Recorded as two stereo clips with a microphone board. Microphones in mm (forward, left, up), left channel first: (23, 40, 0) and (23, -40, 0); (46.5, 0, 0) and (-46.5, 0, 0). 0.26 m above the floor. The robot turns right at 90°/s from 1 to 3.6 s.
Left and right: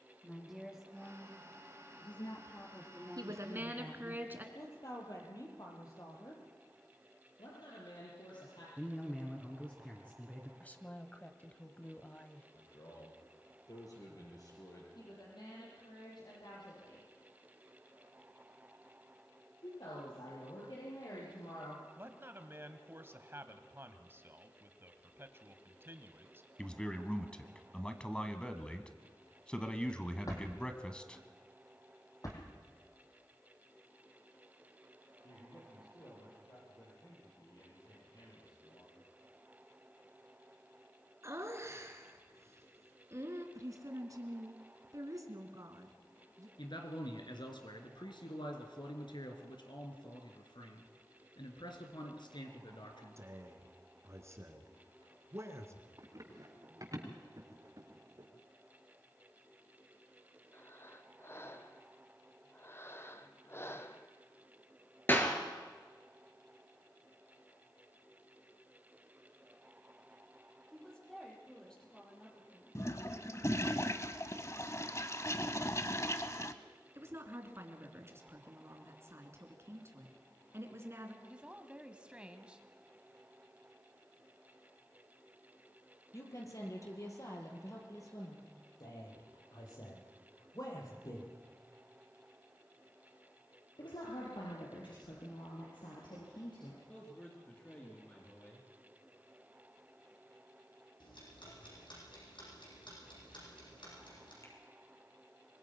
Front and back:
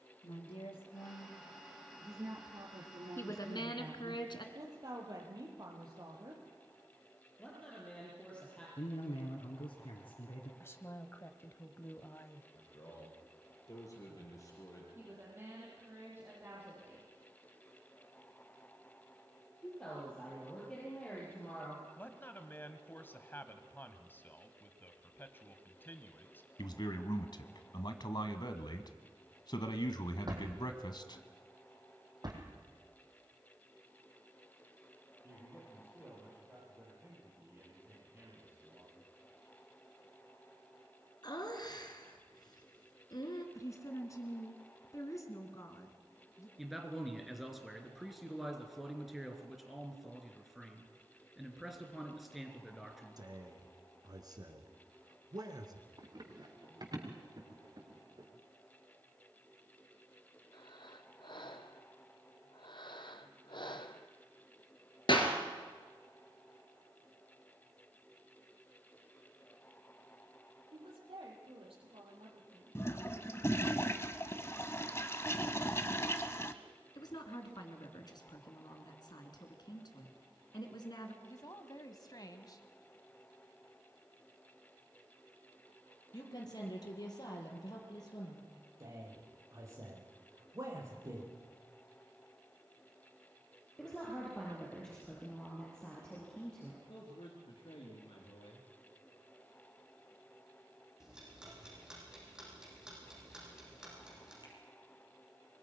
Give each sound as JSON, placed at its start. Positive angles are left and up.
{"t": 0.2, "sound": "a woman speaking", "azimuth_deg": -5, "distance_m": 4.0}
{"t": 3.2, "sound": "a woman speaking", "azimuth_deg": -65, "distance_m": 2.5}
{"t": 4.5, "sound": "a woman speaking", "azimuth_deg": 135, "distance_m": 6.0}
{"t": 7.4, "sound": "a man speaking", "azimuth_deg": 75, "distance_m": 6.5}
{"t": 8.8, "sound": "a man speaking", "azimuth_deg": 15, "distance_m": 3.0}
{"t": 10.6, "sound": "a woman speaking", "azimuth_deg": 35, "distance_m": 1.4}
{"t": 12.5, "sound": "a man speaking", "azimuth_deg": 50, "distance_m": 6.5}
{"t": 14.9, "sound": "a woman speaking", "azimuth_deg": 115, "distance_m": 8.5}
{"t": 19.6, "sound": "a woman speaking", "azimuth_deg": 80, "distance_m": 7.5}
{"t": 22.0, "sound": "a man speaking", "azimuth_deg": -55, "distance_m": 1.7}
{"t": 26.6, "sound": "a man speaking", "azimuth_deg": 15, "distance_m": 1.7}
{"t": 30.3, "sound": "a drawer", "azimuth_deg": 135, "distance_m": 4.0}
{"t": 35.2, "sound": "a man speaking", "azimuth_deg": 120, "distance_m": 8.5}
{"t": 41.2, "sound": "laughter", "azimuth_deg": -35, "distance_m": 3.0}
{"t": 43.5, "sound": "a woman speaking", "azimuth_deg": -50, "distance_m": 2.5}
{"t": 46.6, "sound": "a man speaking", "azimuth_deg": 90, "distance_m": 3.5}
{"t": 53.2, "sound": "a man speaking", "azimuth_deg": -140, "distance_m": 3.0}
{"t": 56.0, "sound": "running footsteps", "azimuth_deg": -135, "distance_m": 6.0}
{"t": 60.5, "sound": "breathing", "azimuth_deg": 30, "distance_m": 1.5}
{"t": 65.1, "sound": "a clap", "azimuth_deg": 30, "distance_m": 3.0}
{"t": 70.7, "sound": "a woman speaking", "azimuth_deg": 170, "distance_m": 8.5}
{"t": 72.8, "sound": "a toilet flushing", "azimuth_deg": 55, "distance_m": 1.1}
{"t": 77.0, "sound": "a woman speaking", "azimuth_deg": -35, "distance_m": 3.0}
{"t": 81.2, "sound": "a woman speaking", "azimuth_deg": -20, "distance_m": 1.9}
{"t": 86.1, "sound": "a woman speaking", "azimuth_deg": 45, "distance_m": 5.0}
{"t": 88.8, "sound": "a man speaking", "azimuth_deg": 125, "distance_m": 8.0}
{"t": 93.8, "sound": "a woman speaking", "azimuth_deg": 80, "distance_m": 5.5}
{"t": 96.9, "sound": "a man speaking", "azimuth_deg": 25, "distance_m": 4.0}
{"t": 101.0, "sound": "ticking", "azimuth_deg": 100, "distance_m": 9.0}
{"t": 104.4, "sound": "a finger snap", "azimuth_deg": 40, "distance_m": 7.0}